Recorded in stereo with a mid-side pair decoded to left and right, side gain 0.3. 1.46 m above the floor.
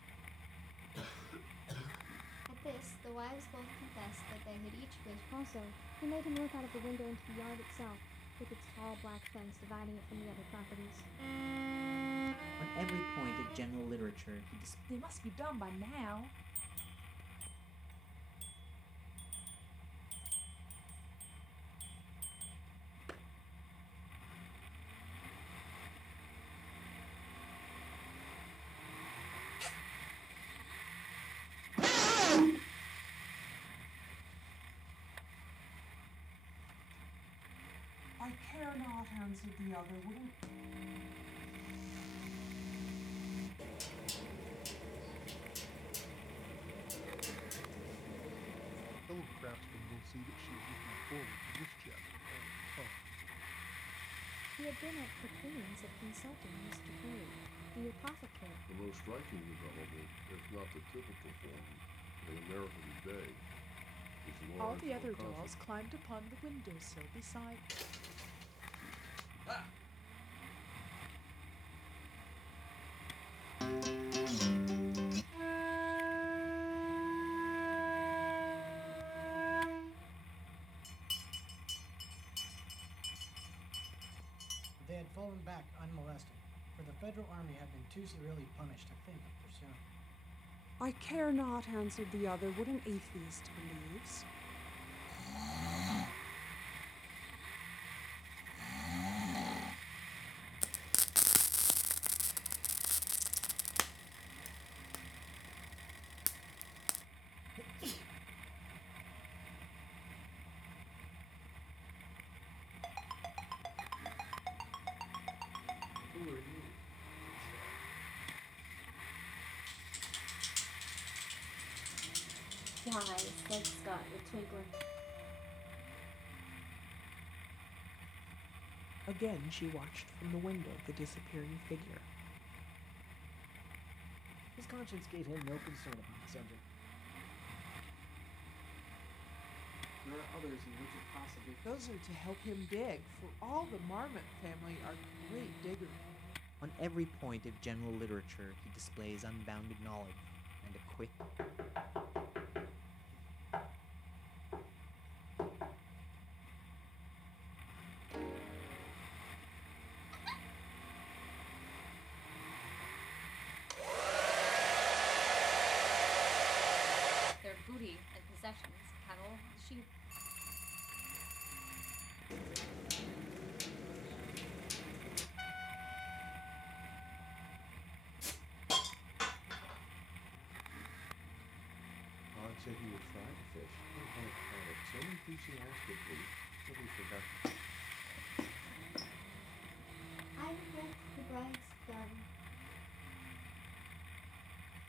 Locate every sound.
0.9 s a cough: 55° left, 6 m
2.5 s a woman speaking: 45° left, 3 m
5.3 s a woman speaking: 40° left, 0.6 m
11.2 s a violin: 50° right, 1.3 m
12.6 s a man speaking: 20° right, 1.8 m
14.9 s a woman speaking: 5° right, 2 m
16.6 s a bell: 5° right, 3 m
23.1 s a clap: 15° right, 3.5 m
29.6 s tearing paper: 60° left, 6 m
31.8 s a scream: 45° right, 1.5 m
38.2 s a woman speaking: 65° left, 7 m
40.4 s a microwave: 70° left, 1.7 m
43.6 s knocking: 45° left, 3.5 m
49.1 s a man speaking: straight ahead, 0.6 m
54.6 s a woman speaking: straight ahead, 0.7 m
58.7 s a man speaking: 55° left, 1.7 m
64.6 s a woman speaking: 35° right, 0.9 m
67.7 s a crack: 60° left, 6.5 m
69.5 s a shout: 30° left, 1.7 m
73.6 s a guitar: 20° left, 0.8 m
75.3 s a flute: 20° right, 1.6 m
80.8 s a bell: 50° left, 3 m
84.8 s a man speaking: 40° right, 2 m
90.8 s a woman speaking: 20° left, 0.6 m
95.1 s snoring: 40° left, 0.8 m
100.6 s frying: 20° left, 0.6 m
107.6 s a sneeze: 25° right, 2.5 m
112.8 s a ringtone: 30° right, 1.7 m
116.1 s a man speaking: 45° left, 4 m
119.7 s typing on a keyboard: 65° left, 4.5 m
122.8 s a woman speaking: 25° left, 3.5 m
124.7 s a guitar: 60° left, 6 m
129.1 s a woman speaking: 60° left, 0.9 m
134.6 s a man speaking: 50° left, 1.1 m
140.0 s a man speaking: 5° left, 3.5 m
141.7 s a woman speaking: 65° left, 1.0 m
146.6 s a man speaking: 15° left, 0.7 m
151.2 s knocking: 65° left, 2.5 m
158.1 s a piano: 10° left, 4 m
160.1 s a giggle: 20° right, 2.5 m
163.7 s a hair dryer: 55° right, 1.1 m
167.4 s a woman speaking: 20° left, 2.5 m
170.1 s a phone ringing: 15° left, 2 m
172.3 s knocking: 55° left, 1.1 m
175.4 s a trumpet: 35° left, 0.6 m
178.2 s a hiss: 65° left, 3.5 m
182.3 s a man speaking: 50° left, 1.9 m
187.4 s a squeak: 60° left, 1.7 m
190.4 s a woman speaking: 65° left, 3 m